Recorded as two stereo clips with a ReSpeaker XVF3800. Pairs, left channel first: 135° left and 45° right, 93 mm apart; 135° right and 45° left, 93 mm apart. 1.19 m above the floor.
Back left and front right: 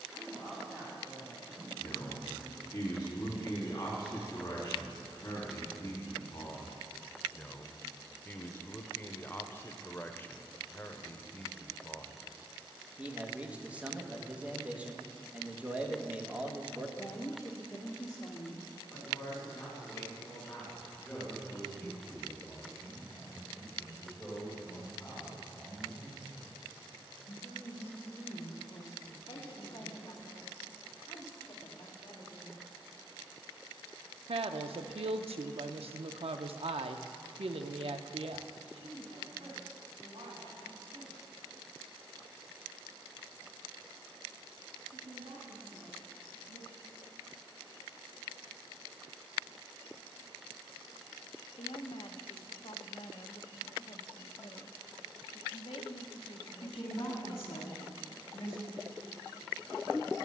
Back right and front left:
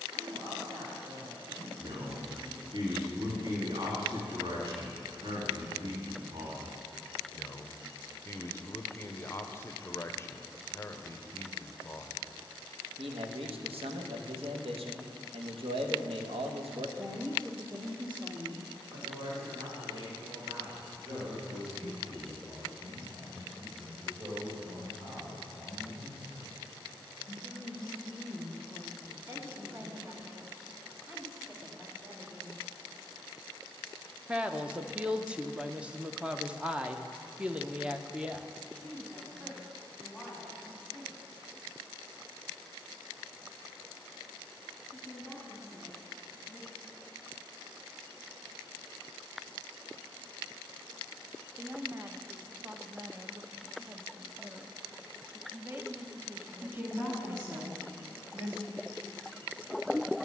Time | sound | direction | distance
0.1 | a woman speaking | 30° left | 2.5 m
1.8 | a man speaking | 90° left | 2.5 m
7.3 | a man speaking | 175° right | 0.7 m
13.0 | a man speaking | 30° left | 1.0 m
17.0 | a woman speaking | 80° left | 1.8 m
18.9 | a man speaking | 65° left | 3 m
20.9 | a man speaking | 55° left | 3.5 m
27.3 | a woman speaking | 140° left | 1.5 m
29.3 | a woman speaking | 105° left | 2.0 m
34.3 | a woman speaking | 35° right | 0.5 m
38.7 | a woman speaking | 35° right | 3 m
44.9 | a woman speaking | 45° right | 2.0 m
51.6 | a woman speaking | 110° left | 0.7 m
56.6 | a woman speaking | 110° left | 1.4 m